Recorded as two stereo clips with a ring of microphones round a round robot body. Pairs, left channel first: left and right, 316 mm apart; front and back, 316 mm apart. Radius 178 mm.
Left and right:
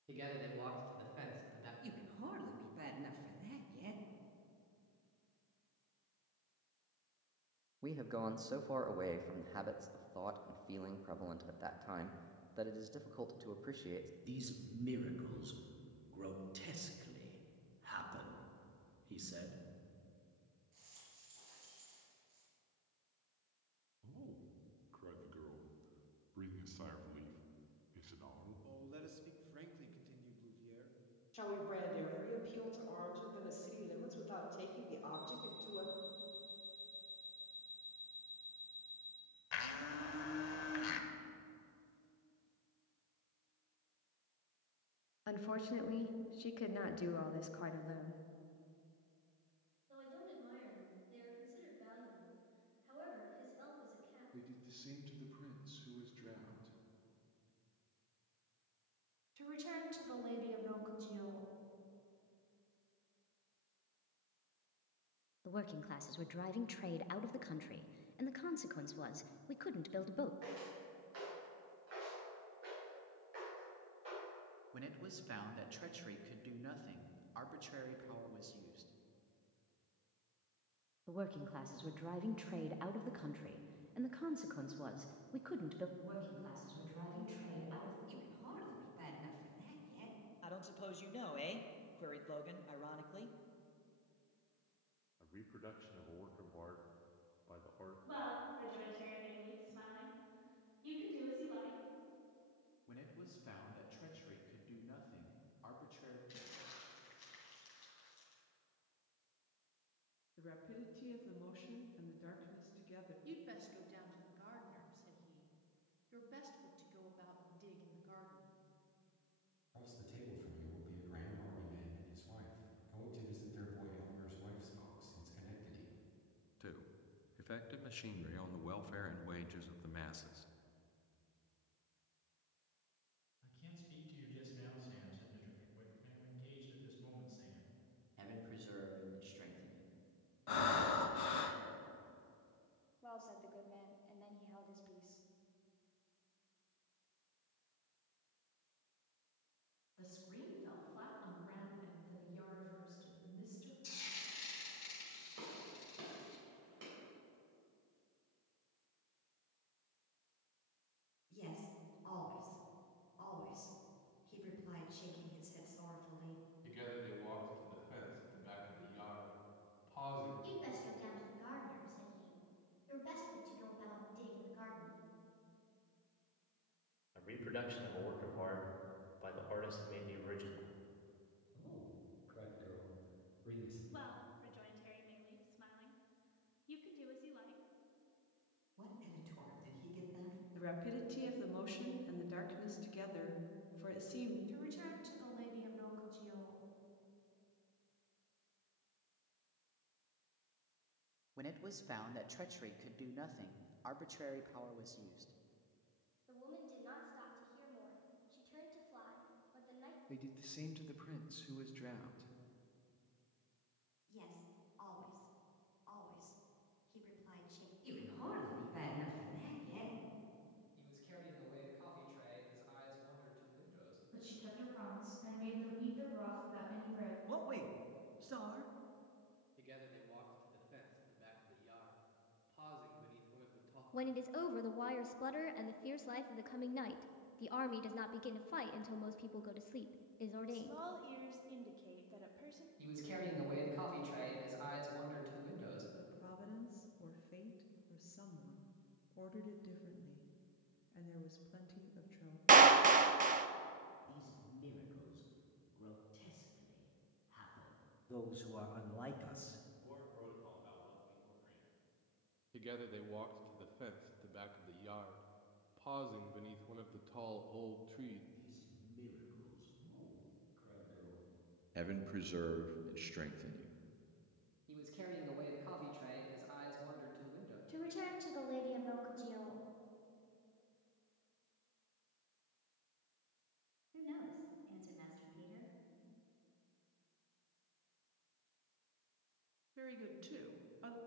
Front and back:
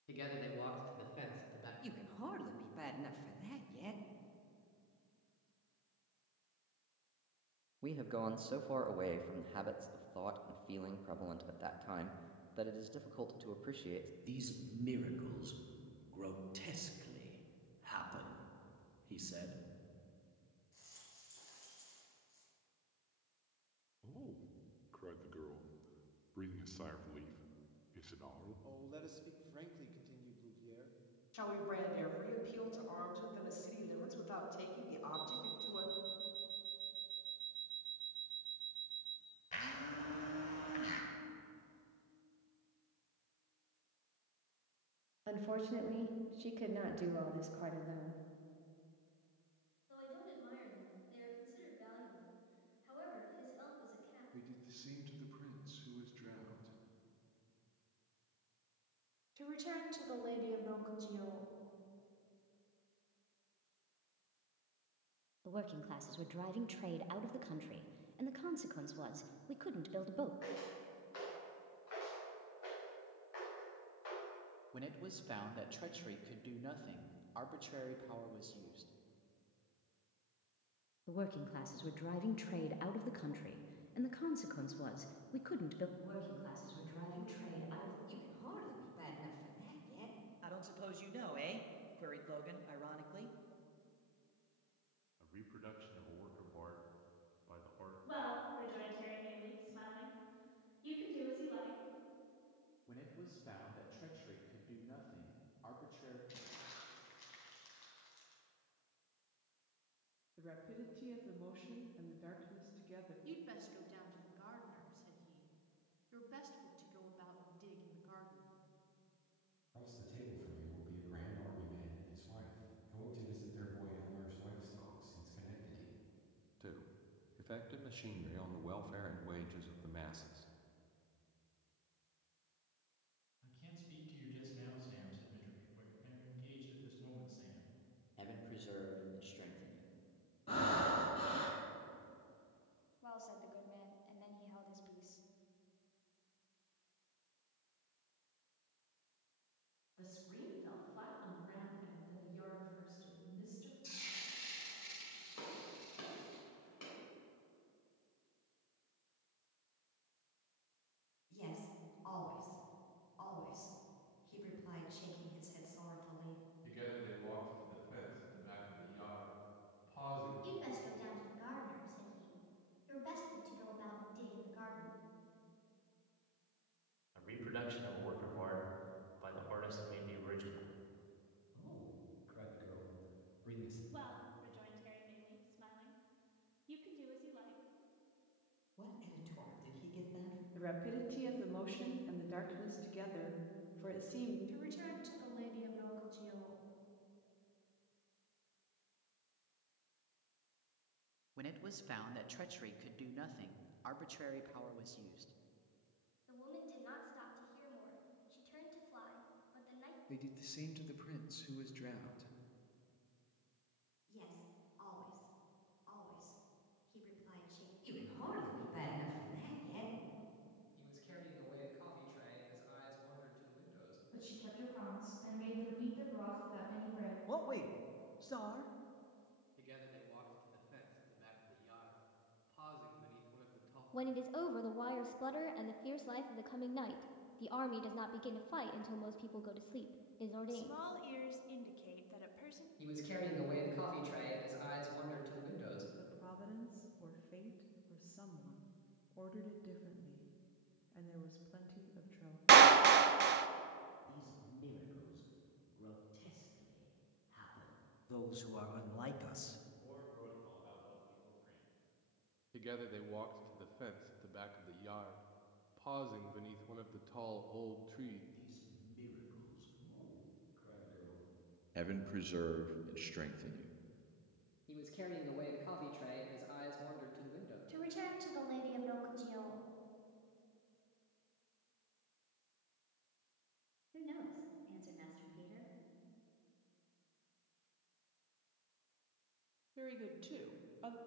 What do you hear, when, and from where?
0.1 s a man speaking: 15° right, 1.2 m; by 1.7 s 80° right, 2 m
1.8 s a man speaking: 90° right, 1.1 m
7.8 s a man speaking: 145° right, 0.6 m
14.2 s a man speaking: 130° right, 1.4 m
20.7 s a rattle: 50° right, 4.5 m
24.0 s a man speaking: 90° right, 1.1 m
28.6 s a man speaking: 110° right, 1.1 m
31.3 s a woman speaking: 20° left, 1.7 m
35.1 s an alarm clock: 140° left, 2.5 m
39.5 s a blender: 70° left, 0.9 m
45.3 s a woman speaking: 115° left, 1.0 m
49.9 s a woman speaking: 20° right, 4 m
54.3 s a man speaking: 160° right, 1.5 m
59.4 s a woman speaking: 105° right, 2 m
65.5 s a woman speaking: 125° left, 0.6 m
70.4 s footsteps: 40° right, 5 m; by 74.3 s 15° right, 4.5 m
74.7 s a man speaking: 110° right, 1.0 m
81.1 s a woman speaking: 5° right, 0.6 m
86.0 s a woman speaking: 40° right, 5 m
88.1 s a man speaking: 80° right, 3 m
90.4 s a man speaking: 145° left, 0.9 m
95.2 s a man speaking: 170° left, 0.9 m
98.0 s a woman speaking: 45° right, 3 m
102.9 s a man speaking: 75° left, 1.1 m
106.3 s crumpling: 35° left, 2.5 m
110.4 s a woman speaking: 95° left, 1.1 m
113.2 s a woman speaking: 145° right, 1.9 m
119.7 s a man speaking: 80° left, 3 m
126.6 s a man speaking: 110° left, 0.8 m
133.4 s a man speaking: 35° left, 4 m
138.2 s a man speaking: 70° right, 1.8 m
140.5 s breathing: 75° left, 1.0 m
143.0 s a woman speaking: 5° left, 1.3 m
150.0 s a woman speaking: 45° left, 3.5 m
153.8 s frying: 65° left, 3.5 m
155.4 s a gunshot: 35° right, 3.5 m
161.3 s a woman speaking: 25° left, 2 m
166.6 s a man speaking: 75° left, 4 m
170.4 s a woman speaking: 15° left, 4 m
177.2 s a man speaking: 155° left, 2.5 m
181.5 s a man speaking: 15° left, 3 m
183.9 s a woman speaking: 115° left, 1.2 m
188.8 s a man speaking: 70° right, 3 m
190.6 s a woman speaking: 85° left, 1.5 m
194.5 s a woman speaking: 125° right, 2.5 m
201.4 s a man speaking: 165° right, 0.8 m
206.3 s a woman speaking: 15° right, 2 m
210.1 s a man speaking: 10° left, 0.9 m
214.1 s a woman speaking: 55° left, 2 m
217.8 s a man speaking: straight ahead, 4.5 m
220.8 s a man speaking: 45° right, 5 m
224.1 s a woman speaking: 30° right, 5 m
227.3 s a man speaking: 75° right, 1.2 m
229.6 s a man speaking: 150° right, 1.7 m
233.9 s a woman speaking: 60° left, 0.6 m
240.5 s a woman speaking: 15° right, 1.0 m
242.8 s a man speaking: 55° right, 3.5 m
246.0 s a woman speaking: 80° left, 0.8 m
252.5 s a clap: 140° right, 0.7 m
254.1 s a man speaking: 55° left, 1.1 m
258.1 s a man speaking: 5° left, 1.0 m
259.8 s a man speaking: 75° left, 3 m
262.5 s a man speaking: 130° right, 0.6 m
268.3 s a man speaking: 10° left, 1.5 m
269.8 s a man speaking: 40° right, 4 m
271.8 s a man speaking: 135° right, 0.8 m
274.7 s a man speaking: 55° right, 1.1 m
277.7 s a woman speaking: 160° left, 2 m
283.9 s a woman speaking: 115° right, 1.9 m
289.8 s a woman speaking: 115° right, 1.4 m